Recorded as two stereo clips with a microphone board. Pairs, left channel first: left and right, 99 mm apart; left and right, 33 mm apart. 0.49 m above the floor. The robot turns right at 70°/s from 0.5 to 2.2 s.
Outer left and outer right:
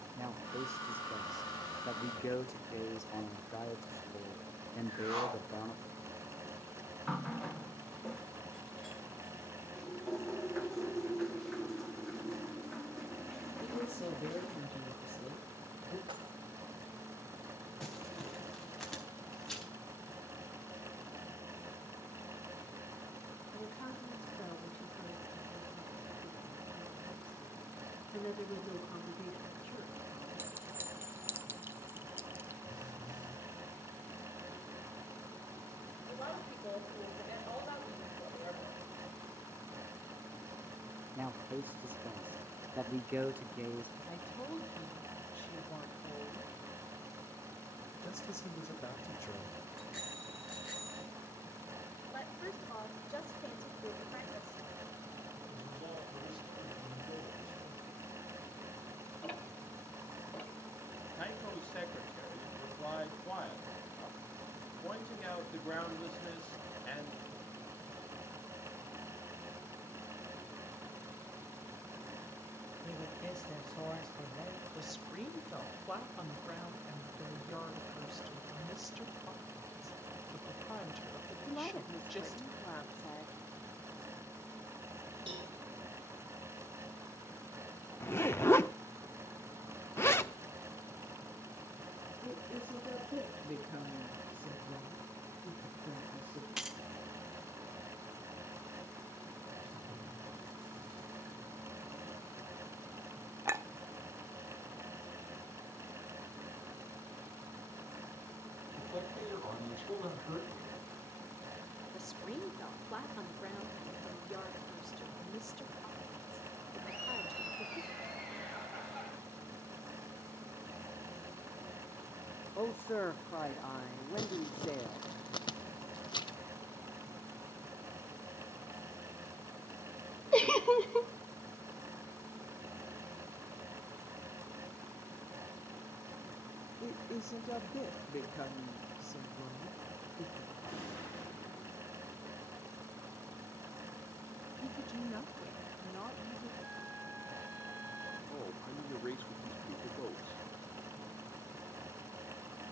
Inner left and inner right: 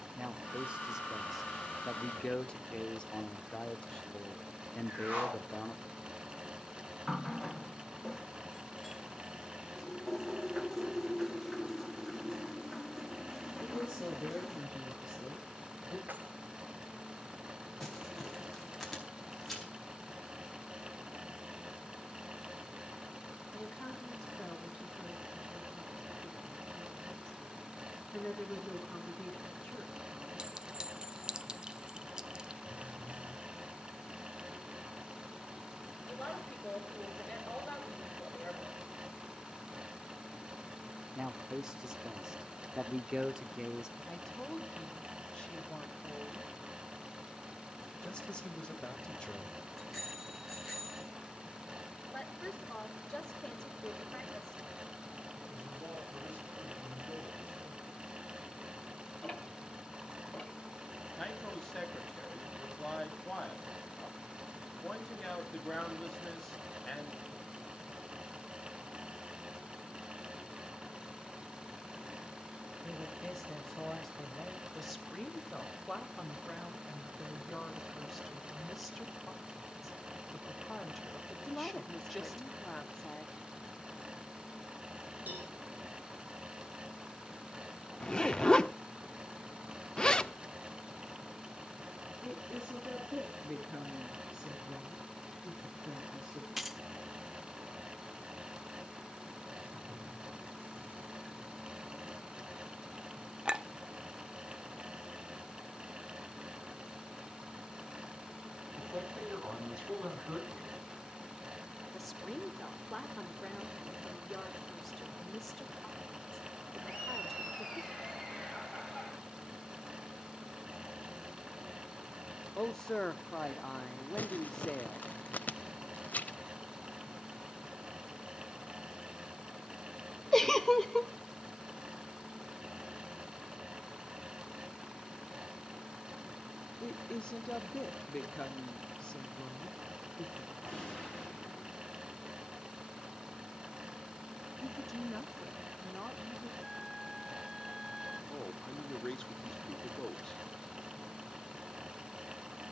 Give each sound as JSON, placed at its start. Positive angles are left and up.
{"t": 0.2, "sound": "a man speaking", "azimuth_deg": -65, "distance_m": 0.8}
{"t": 4.9, "sound": "a whoosh", "side_deg": -40, "distance_m": 9.0}
{"t": 7.1, "sound": "a running tap", "side_deg": 0, "distance_m": 0.9}
{"t": 13.6, "sound": "a woman speaking", "side_deg": -20, "distance_m": 9.0}
{"t": 16.1, "sound": "keys jangling", "side_deg": -60, "distance_m": 1.2}
{"t": 17.8, "sound": "crumpling", "side_deg": 5, "distance_m": 4.0}
{"t": 23.5, "sound": "a woman speaking", "side_deg": 15, "distance_m": 5.5}
{"t": 30.4, "sound": "a clink", "side_deg": -20, "distance_m": 0.6}
{"t": 32.6, "sound": "a phone buzzing", "side_deg": -45, "distance_m": 2.5}
{"t": 36.1, "sound": "a woman speaking", "side_deg": 30, "distance_m": 7.0}
{"t": 41.1, "sound": "a man speaking", "side_deg": -20, "distance_m": 1.0}
{"t": 44.1, "sound": "a woman speaking", "side_deg": 25, "distance_m": 2.5}
{"t": 48.0, "sound": "a man speaking", "side_deg": 25, "distance_m": 2.5}
{"t": 49.7, "sound": "a bicycle bell", "side_deg": -5, "distance_m": 6.0}
{"t": 52.1, "sound": "a woman speaking", "side_deg": 20, "distance_m": 1.4}
{"t": 55.5, "sound": "a man speaking", "side_deg": -60, "distance_m": 9.0}
{"t": 59.2, "sound": "ticking", "side_deg": 15, "distance_m": 3.0}
{"t": 61.2, "sound": "a man speaking", "side_deg": 15, "distance_m": 2.5}
{"t": 72.8, "sound": "a man speaking", "side_deg": 5, "distance_m": 2.5}
{"t": 74.7, "sound": "a woman speaking", "side_deg": 0, "distance_m": 2.5}
{"t": 81.4, "sound": "a woman speaking", "side_deg": 20, "distance_m": 0.7}
{"t": 85.3, "sound": "a cowbell", "side_deg": -60, "distance_m": 8.5}
{"t": 88.0, "sound": "a zipper", "side_deg": 25, "distance_m": 0.8}
{"t": 92.2, "sound": "a woman speaking", "side_deg": -20, "distance_m": 7.5}
{"t": 96.6, "sound": "keys jangling", "side_deg": -5, "distance_m": 0.6}
{"t": 99.6, "sound": "an explosion", "side_deg": -70, "distance_m": 3.0}
{"t": 103.5, "sound": "a clink", "side_deg": -25, "distance_m": 0.6}
{"t": 108.8, "sound": "a man speaking", "side_deg": -20, "distance_m": 5.0}
{"t": 111.9, "sound": "a woman speaking", "side_deg": 5, "distance_m": 1.8}
{"t": 116.8, "sound": "laughter", "side_deg": -5, "distance_m": 8.0}
{"t": 122.6, "sound": "a man speaking", "side_deg": 20, "distance_m": 0.7}
{"t": 124.2, "sound": "crumpling", "side_deg": 50, "distance_m": 0.6}
{"t": 130.3, "sound": "a giggle", "side_deg": 10, "distance_m": 0.8}
{"t": 136.8, "sound": "a woman speaking", "side_deg": 30, "distance_m": 1.0}
{"t": 140.6, "sound": "a gunshot", "side_deg": 25, "distance_m": 4.5}
{"t": 144.6, "sound": "a woman speaking", "side_deg": 5, "distance_m": 0.7}
{"t": 146.6, "sound": "a flute", "side_deg": -15, "distance_m": 1.3}
{"t": 148.3, "sound": "a man speaking", "side_deg": 20, "distance_m": 0.7}